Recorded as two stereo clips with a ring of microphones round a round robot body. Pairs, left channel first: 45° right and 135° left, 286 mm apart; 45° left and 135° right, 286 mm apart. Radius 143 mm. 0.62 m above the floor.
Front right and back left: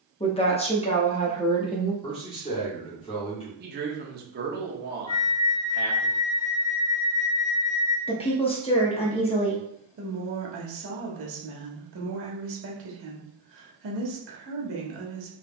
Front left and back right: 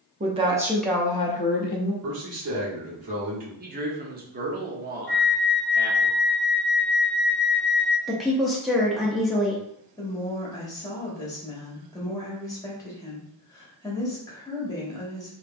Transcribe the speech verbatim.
With that Sir Galahad heard him. Percy staggered and fell into. He drew from his girdle a wand, half of. The people stirred uneasily. The more I saw of this man, the more I respected him, and this curbing of his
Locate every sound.
0.2 s a woman speaking: 95° right, 0.8 m; by 1.9 s 25° left, 0.9 m
2.0 s a man speaking: 115° right, 1.6 m
3.6 s a man speaking: straight behind, 1.0 m
5.1 s a flute: 70° right, 2.5 m
8.1 s a woman speaking: 45° right, 0.7 m
10.0 s a woman speaking: 120° left, 1.4 m